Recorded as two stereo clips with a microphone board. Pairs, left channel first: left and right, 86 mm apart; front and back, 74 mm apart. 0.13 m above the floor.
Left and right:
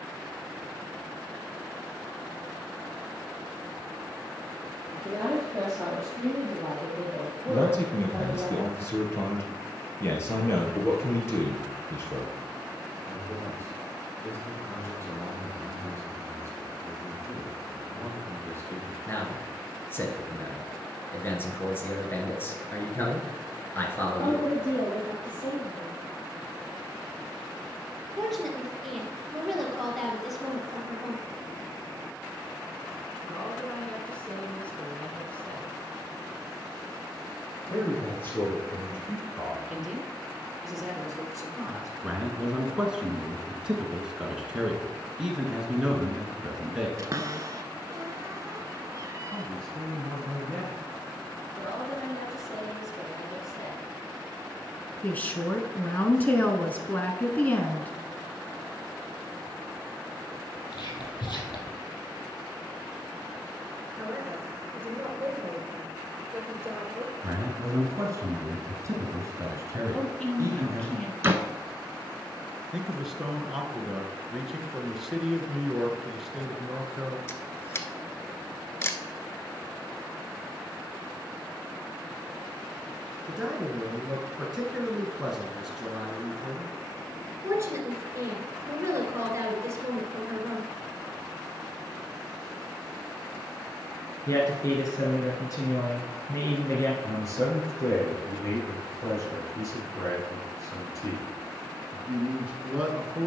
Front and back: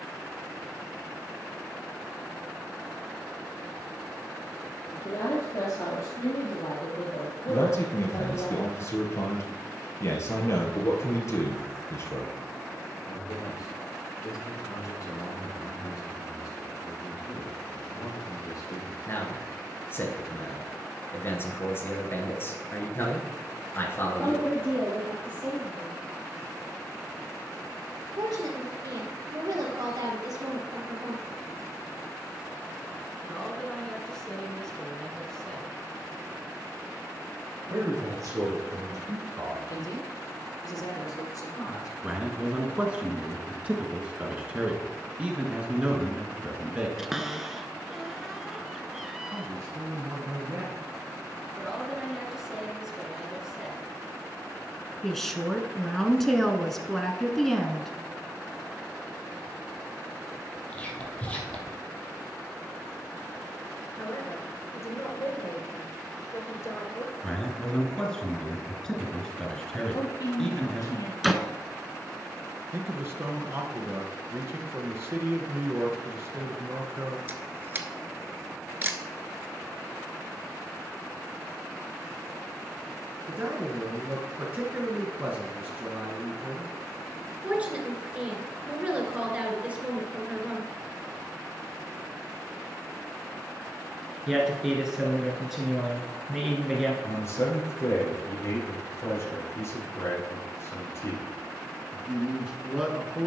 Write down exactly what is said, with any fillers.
Without taking offense, the officer replied, "Yes, I know, but what can we do?" He shrugged. Nevertheless, district councils along with the municipalities will be improved. One of them will speak. "Now," said the commander, advancing towards the other bandits. "Are you coming? I follow you." A good deal would have to say with him. Fortunately for Ian, Marilla called out at this moment from her home. "All that I have to say in this room I have said." "Where is that sword going to be taught?" "Indeed?" Missus Evans looked surprised. Granite was unquestionably a typical Scottish terrier, even as we know them at the present day. "Probably still more than yet." "But all that I have to say is what I have said." His short, round tail was black at the end. However, he did not live very long, for he died. Granite was unquestionably a typical Scottish terrier, oh, even as he... Think of a stone aqueduct reaching from the city of New York to the state of North Carolina. The dining room looked particularly pleasant this July evening. Fortunately for Ian, Marilla called out at this moment from her room. He had to feed his centimeter continually, and the eating began. On the seventh day, he ate with pleasure a piece of bread and some tea. "Do you use blood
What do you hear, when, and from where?
4.9 s a woman speaking: 15° right, 2.0 m; by 8.5 s 15° left, 3.5 m
7.5 s a man speaking: 35° left, 2 m
13.1 s a man speaking: 30° left, 4 m
19.1 s a man speaking: 40° left, 2 m
24.2 s a woman speaking: 120° left, 3 m
28.2 s a woman speaking: straight behind, 2.5 m
33.2 s a woman speaking: 60° left, 1.2 m
37.7 s a man speaking: 150° left, 3 m
39.7 s a woman speaking: 5° right, 3 m
42.0 s a man speaking: 150° right, 1.6 m
47.0 s a cupboard door: 100° right, 0.6 m
49.3 s a man speaking: 165° left, 2.5 m
51.6 s a woman speaking: 100° left, 2 m
55.0 s a woman speaking: 80° left, 1.0 m
60.7 s whispering: 70° left, 3 m
64.0 s a man speaking: 30° right, 1.9 m
67.2 s a man speaking: 75° right, 1.9 m
69.9 s a woman speaking: 15° left, 3.5 m
71.2 s a door slam: 95° right, 0.9 m
72.7 s a man speaking: 170° right, 1.3 m
77.3 s a camera shutter: 135° left, 0.8 m
83.3 s a man speaking: 165° right, 1.3 m
87.4 s a woman speaking: 120° right, 2 m
94.3 s a man speaking: 100° left, 1.9 m
97.0 s a man speaking: 45° left, 4.5 m
102.1 s a man speaking: 130° right, 1.5 m